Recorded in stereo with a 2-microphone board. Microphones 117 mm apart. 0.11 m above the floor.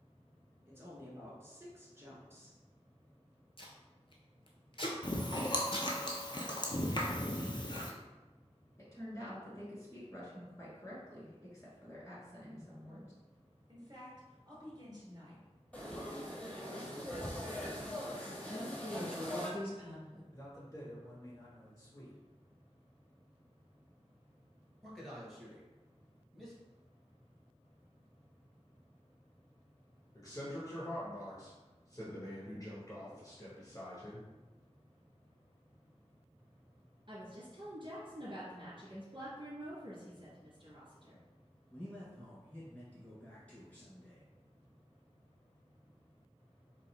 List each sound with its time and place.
0.7 s a woman speaking: 20° right (ahead or behind), 1.2 m
3.6 s tape being pulled: 50° left (ahead or behind), 0.8 m
5.0 s chewing: 45° left (ahead or behind), 0.7 m
8.8 s a woman speaking: 25° left (ahead or behind), 1.5 m
13.7 s a woman speaking: 35° right (ahead or behind), 1.4 m
15.7 s frying: 10° left (ahead or behind), 1.0 m
18.5 s a woman speaking: 50° left (ahead or behind), 1.9 m
20.3 s a man speaking: 30° left (ahead or behind), 1.4 m
24.8 s a man speaking: centre (ahead or behind), 1.6 m
30.1 s a man speaking: 30° left (ahead or behind), 1.4 m
37.1 s a woman speaking: 45° right (ahead or behind), 1.4 m
41.7 s a man speaking: 10° left (ahead or behind), 1.1 m